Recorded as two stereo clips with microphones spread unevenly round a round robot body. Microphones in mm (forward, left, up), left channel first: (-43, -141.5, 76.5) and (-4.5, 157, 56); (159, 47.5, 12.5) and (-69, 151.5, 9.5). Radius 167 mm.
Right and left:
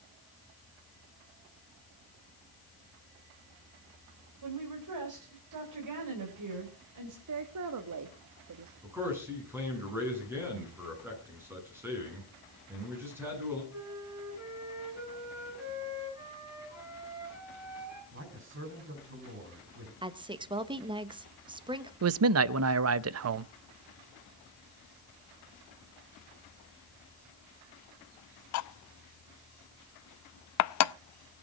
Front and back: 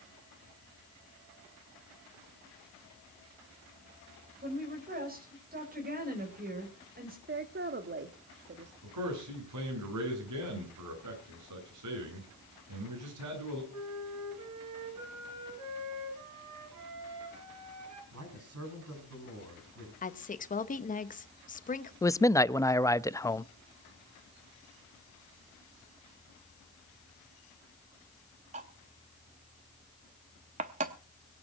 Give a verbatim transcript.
When we were dressed, Doctor Gannon appeared, and very probably. Of course, he claimed to raise again for effecting such a saving, and we just had to... Like a servant of the Lord. With... Add six well-beaten eggs, sprinkle... It was midnight when I arrived at home.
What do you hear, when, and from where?
4.4 s a woman speaking: 105° left, 4.5 m
7.3 s a woman speaking: 110° left, 1.5 m
8.8 s a man speaking: 165° left, 9 m
13.7 s a flute: 165° left, 9.5 m
18.1 s a man speaking: 135° left, 7.5 m
20.0 s a woman speaking: 20° left, 1.1 m
22.0 s a man speaking: 55° left, 0.6 m
28.5 s cutlery clinking: 135° right, 0.5 m